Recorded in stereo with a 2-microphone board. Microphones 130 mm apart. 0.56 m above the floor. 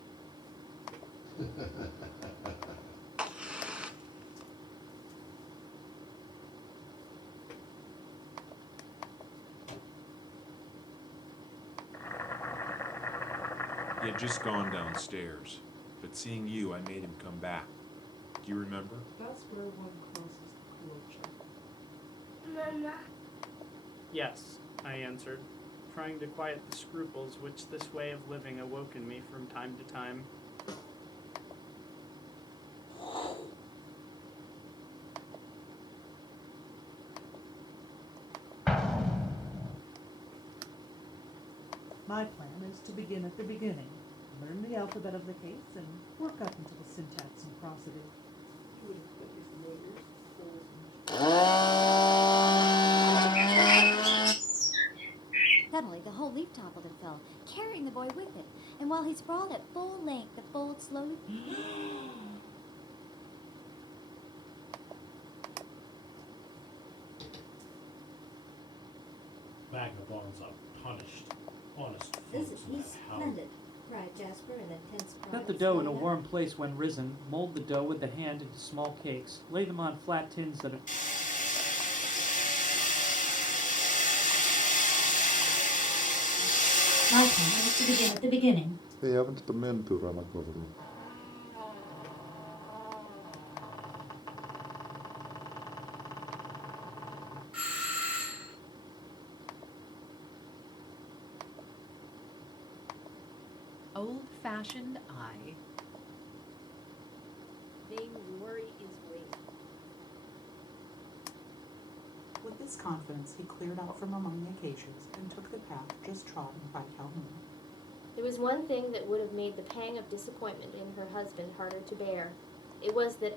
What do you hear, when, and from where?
1.3 s laughter: 35° left (ahead or behind), 1.4 m
3.2 s a crack: 10° right (ahead or behind), 1.1 m
9.7 s a microwave: 70° left (ahead or behind), 4.5 m
11.9 s boiling: 20° left (ahead or behind), 0.6 m
14.0 s a man speaking: 5° left (ahead or behind), 1.0 m
19.2 s a woman speaking: 50° left (ahead or behind), 5 m
22.4 s a child speaking: 5° right (ahead or behind), 0.9 m
24.1 s a man speaking: 5° left (ahead or behind), 1.2 m
30.7 s a snare drum: 30° left (ahead or behind), 0.8 m
32.9 s a whoosh: 40° left (ahead or behind), 1.0 m
38.7 s an explosion: 5° left (ahead or behind), 1.5 m
42.1 s a woman speaking: 20° left (ahead or behind), 0.9 m
48.7 s a woman speaking: 45° left (ahead or behind), 6 m
51.1 s a blender: 35° left (ahead or behind), 0.5 m
53.3 s a bird: 65° left (ahead or behind), 3.5 m
55.7 s a woman speaking: 35° left (ahead or behind), 0.7 m
61.3 s a gasp: 60° left (ahead or behind), 2.5 m
67.2 s tapping: 50° left (ahead or behind), 4.5 m
69.7 s a man speaking: 65° left (ahead or behind), 5 m
72.3 s a woman speaking: 60° left (ahead or behind), 5 m
75.3 s a man speaking: 30° right (ahead or behind), 0.9 m
80.9 s hammering: 75° left (ahead or behind), 5 m
87.1 s a woman speaking: 50° left (ahead or behind), 4 m
89.0 s a man speaking: 30° right (ahead or behind), 0.8 m
90.8 s a squeak: 30° left (ahead or behind), 1.7 m
97.5 s a doorbell: 5° right (ahead or behind), 4 m
104.0 s a woman speaking: 5° left (ahead or behind), 0.9 m
107.8 s a woman speaking: 5° left (ahead or behind), 1.4 m
112.4 s a woman speaking: 20° left (ahead or behind), 1.9 m
118.2 s a woman speaking: 45° left (ahead or behind), 1.4 m